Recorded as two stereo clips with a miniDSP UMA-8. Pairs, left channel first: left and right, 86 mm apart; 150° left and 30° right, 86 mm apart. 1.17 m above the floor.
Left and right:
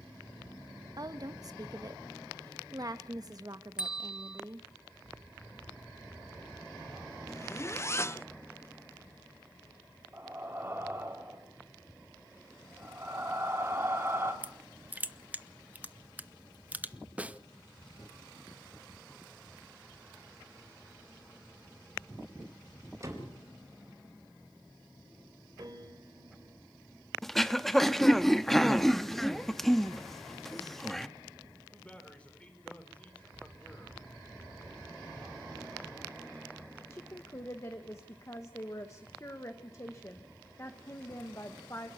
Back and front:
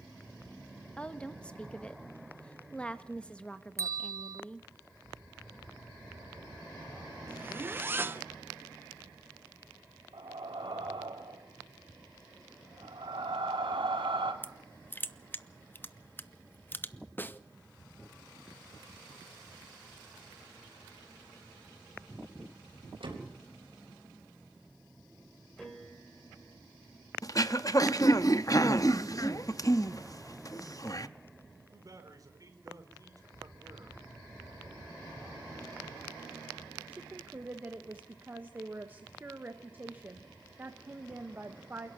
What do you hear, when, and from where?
1.0 s a woman speaking: 130° right, 1.2 m
3.8 s a bell: 15° right, 0.7 m
7.3 s a zipper: 35° left, 0.6 m
10.1 s breathing: 30° right, 3 m
14.4 s crushing: 150° right, 0.8 m
17.2 s a snare drum: 155° right, 0.8 m
23.0 s a door slam: 35° right, 4.5 m
25.6 s a piano: 125° right, 3.5 m
27.2 s throat clearing: 175° left, 0.7 m
31.7 s a man speaking: 15° left, 4.5 m
36.9 s a woman speaking: 35° left, 1.3 m